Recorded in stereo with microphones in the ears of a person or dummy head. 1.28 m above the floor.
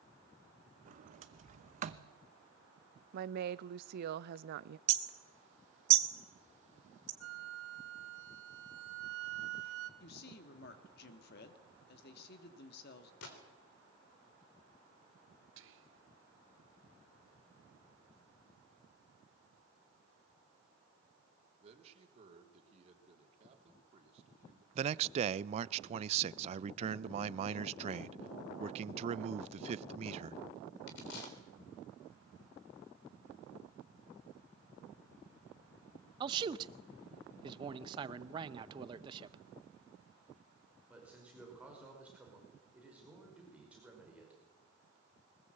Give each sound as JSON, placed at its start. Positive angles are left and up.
{"t": 0.8, "sound": "a sliding door", "side_deg": -45, "distance_m": 0.8}
{"t": 3.1, "sound": "a woman speaking", "side_deg": -60, "distance_m": 0.7}
{"t": 4.9, "sound": "hammering", "side_deg": -40, "distance_m": 0.7}
{"t": 7.2, "sound": "a flute", "side_deg": -75, "distance_m": 1.3}
{"t": 10.0, "sound": "a woman speaking", "side_deg": 60, "distance_m": 2.0}
{"t": 13.2, "sound": "a gunshot", "side_deg": 80, "distance_m": 3.5}
{"t": 15.6, "sound": "whispering", "side_deg": -65, "distance_m": 0.8}
{"t": 21.6, "sound": "a man speaking", "side_deg": -35, "distance_m": 3.0}
{"t": 24.8, "sound": "a man speaking", "side_deg": -35, "distance_m": 0.6}
{"t": 30.9, "sound": "a crack", "side_deg": 65, "distance_m": 3.5}
{"t": 36.2, "sound": "a man speaking", "side_deg": -25, "distance_m": 0.8}
{"t": 40.9, "sound": "a man speaking", "side_deg": -5, "distance_m": 5.0}